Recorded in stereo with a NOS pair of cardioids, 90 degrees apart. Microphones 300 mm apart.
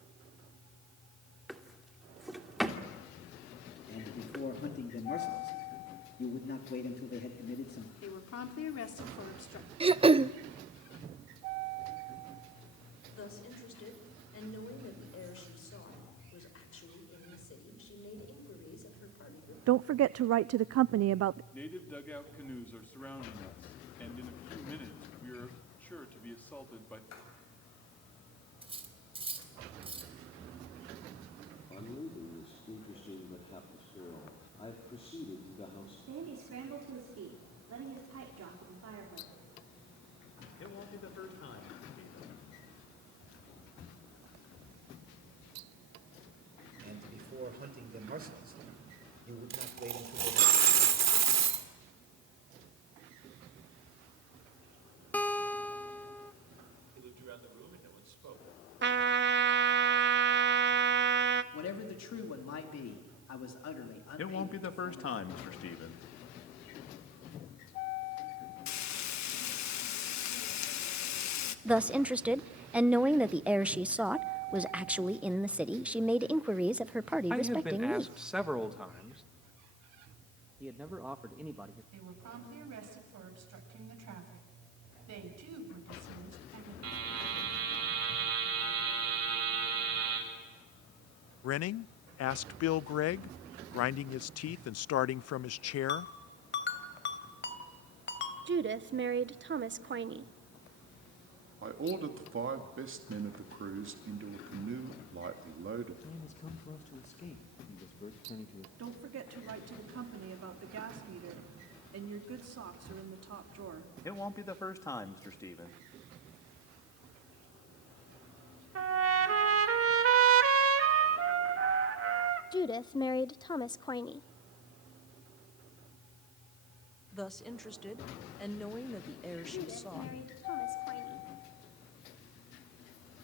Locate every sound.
1.5 s a drawer: straight ahead, 2.5 m
3.9 s a man speaking: 35° left, 4 m
8.0 s a woman speaking: 50° left, 4 m
9.8 s throat clearing: 20° right, 0.8 m
13.1 s a woman speaking: 45° left, 7.5 m
19.7 s a woman speaking: 60° right, 0.5 m
21.5 s a man speaking: 5° left, 4 m
27.1 s writing: 60° left, 8 m
28.6 s cutlery clinking: 20° right, 4 m
31.7 s a man speaking: 20° left, 4.5 m
36.1 s a woman speaking: 55° right, 5 m
40.6 s a man speaking: 50° left, 5 m
46.8 s a man speaking: 30° right, 5 m
49.5 s a dropped coin: 65° right, 2.5 m
55.1 s a guitar: 5° left, 0.8 m
57.0 s a man speaking: 65° right, 7 m
58.8 s a trumpet: 40° right, 1.5 m
61.5 s a man speaking: 60° left, 4 m
64.2 s a man speaking: 50° left, 2.5 m
68.7 s frying: 70° left, 1.5 m
71.7 s a woman speaking: 5° right, 0.9 m
77.3 s a man speaking: straight ahead, 2 m
80.6 s a man speaking: 5° right, 1.5 m
81.9 s a woman speaking: 60° right, 8 m
86.8 s a buzzer: 55° right, 9 m
91.4 s a man speaking: 55° left, 0.5 m
95.9 s a ringtone: 40° left, 3.5 m
98.5 s a woman speaking: 40° right, 1.4 m
101.6 s a man speaking: 45° right, 2.5 m
106.0 s a man speaking: 25° left, 1.8 m
108.8 s a woman speaking: 55° right, 4.5 m
114.0 s a man speaking: 10° left, 2.5 m
118.8 s a trumpet: 50° right, 2 m
122.5 s a woman speaking: 15° left, 0.7 m
127.1 s a woman speaking: straight ahead, 1.3 m
129.5 s a woman speaking: 55° left, 4 m